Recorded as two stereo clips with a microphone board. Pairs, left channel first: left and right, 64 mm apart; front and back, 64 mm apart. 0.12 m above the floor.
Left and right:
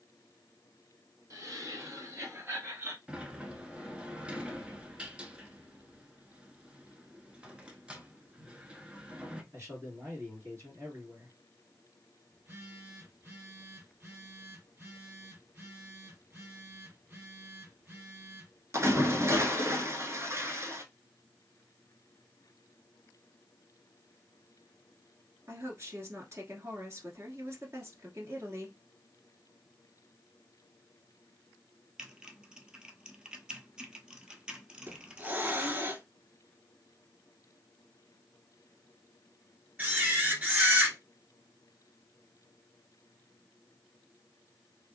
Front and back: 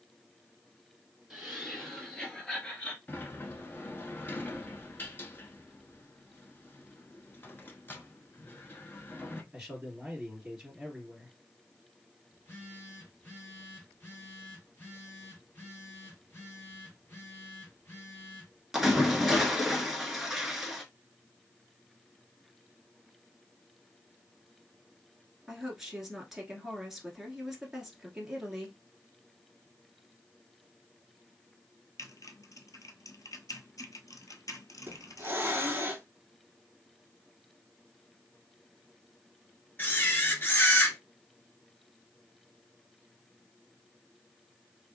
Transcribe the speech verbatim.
I shall deny the engagement everywhere. I hope she has not taken Horace with her. He was the best cook in Italy.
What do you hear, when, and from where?
1.3 s laughter: 90° right, 2 m; by 3.0 s 60° right, 1.6 m
3.1 s a sliding door: 30° right, 0.8 m
9.5 s a man speaking: 95° right, 2.5 m
12.3 s a phone buzzing: 40° right, 2.5 m
18.7 s a splash: 95° right, 1.0 m
25.5 s a woman speaking: 95° right, 1.4 m
32.0 s typing on a keyboard: 15° right, 0.7 m
34.9 s a hiss: 140° right, 0.9 m
39.8 s a camera shutter: 35° right, 1.2 m